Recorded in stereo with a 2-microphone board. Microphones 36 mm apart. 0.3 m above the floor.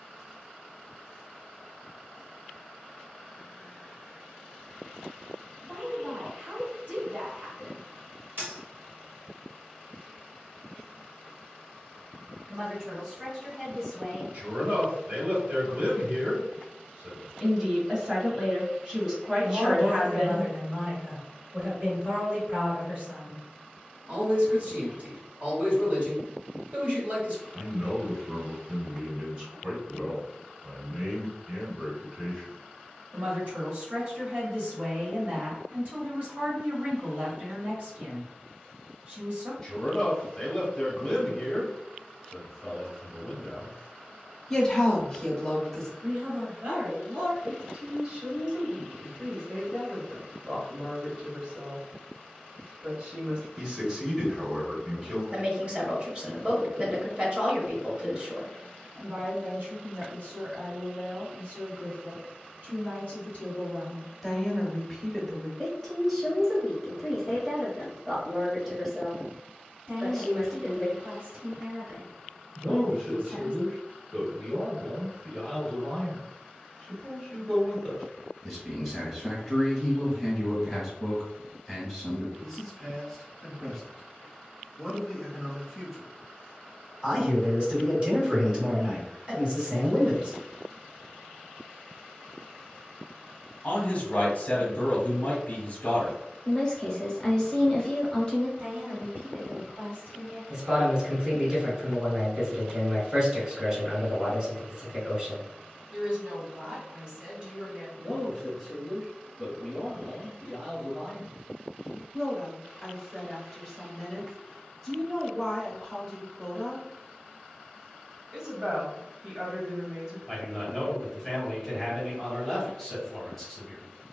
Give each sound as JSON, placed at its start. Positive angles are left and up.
{"t": 5.6, "sound": "a woman speaking", "side_deg": -45, "distance_m": 1.9}
{"t": 8.4, "sound": "a dropped coin", "side_deg": -70, "distance_m": 1.7}
{"t": 12.5, "sound": "a woman speaking", "side_deg": -5, "distance_m": 1.8}
{"t": 14.3, "sound": "a man speaking", "side_deg": -50, "distance_m": 1.4}
{"t": 17.4, "sound": "a woman speaking", "side_deg": -20, "distance_m": 1.5}
{"t": 19.4, "sound": "a man speaking", "side_deg": -35, "distance_m": 1.7}
{"t": 24.1, "sound": "a man speaking", "side_deg": -40, "distance_m": 1.5}
{"t": 27.5, "sound": "a man speaking", "side_deg": -15, "distance_m": 1.3}
{"t": 33.1, "sound": "a woman speaking", "side_deg": -45, "distance_m": 1.9}
{"t": 39.6, "sound": "a man speaking", "side_deg": 10, "distance_m": 0.9}
{"t": 44.5, "sound": "a woman speaking", "side_deg": 15, "distance_m": 0.9}
{"t": 46.0, "sound": "a woman speaking", "side_deg": -45, "distance_m": 1.4}
{"t": 47.4, "sound": "a woman speaking", "side_deg": -30, "distance_m": 1.7}
{"t": 53.6, "sound": "a man speaking", "side_deg": -20, "distance_m": 1.2}
{"t": 55.3, "sound": "a woman speaking", "side_deg": -30, "distance_m": 1.0}
{"t": 59.0, "sound": "a woman speaking", "side_deg": -50, "distance_m": 1.7}
{"t": 64.2, "sound": "a woman speaking", "side_deg": 5, "distance_m": 0.9}
{"t": 65.6, "sound": "a woman speaking", "side_deg": 0, "distance_m": 1.4}
{"t": 69.9, "sound": "a woman speaking", "side_deg": -50, "distance_m": 1.9}
{"t": 72.5, "sound": "a man speaking", "side_deg": -15, "distance_m": 1.4}
{"t": 78.4, "sound": "a man speaking", "side_deg": -10, "distance_m": 1.1}
{"t": 82.4, "sound": "a man speaking", "side_deg": 5, "distance_m": 1.2}
{"t": 87.0, "sound": "a man speaking", "side_deg": -25, "distance_m": 1.8}
{"t": 93.6, "sound": "a man speaking", "side_deg": 30, "distance_m": 1.0}
{"t": 96.5, "sound": "a woman speaking", "side_deg": 20, "distance_m": 0.9}
{"t": 98.6, "sound": "a woman speaking", "side_deg": -50, "distance_m": 1.8}
{"t": 100.5, "sound": "a man speaking", "side_deg": -20, "distance_m": 1.6}
{"t": 105.9, "sound": "a woman speaking", "side_deg": -25, "distance_m": 1.7}
{"t": 108.0, "sound": "a man speaking", "side_deg": 0, "distance_m": 1.6}
{"t": 112.1, "sound": "a woman speaking", "side_deg": 10, "distance_m": 1.0}
{"t": 118.3, "sound": "a woman speaking", "side_deg": -35, "distance_m": 1.5}
{"t": 120.3, "sound": "a man speaking", "side_deg": 5, "distance_m": 1.4}